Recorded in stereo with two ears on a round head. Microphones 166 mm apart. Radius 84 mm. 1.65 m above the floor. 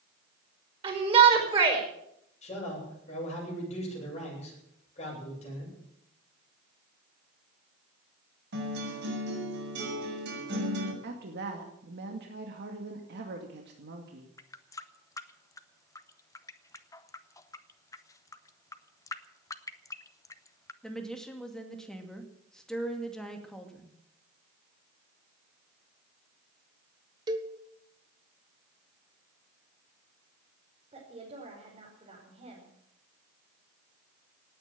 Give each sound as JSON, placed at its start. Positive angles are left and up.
{"t": 0.8, "sound": "a shout", "side_deg": -30, "distance_m": 5.0}
{"t": 2.4, "sound": "a man speaking", "side_deg": 35, "distance_m": 9.5}
{"t": 8.5, "sound": "a guitar", "side_deg": -65, "distance_m": 6.5}
{"t": 11.0, "sound": "a woman speaking", "side_deg": -60, "distance_m": 2.5}
{"t": 14.4, "sound": "a running tap", "side_deg": 15, "distance_m": 0.7}
{"t": 20.8, "sound": "a woman speaking", "side_deg": 5, "distance_m": 2.5}
{"t": 27.3, "sound": "a cowbell", "side_deg": -20, "distance_m": 1.4}
{"t": 30.9, "sound": "a woman speaking", "side_deg": -30, "distance_m": 5.0}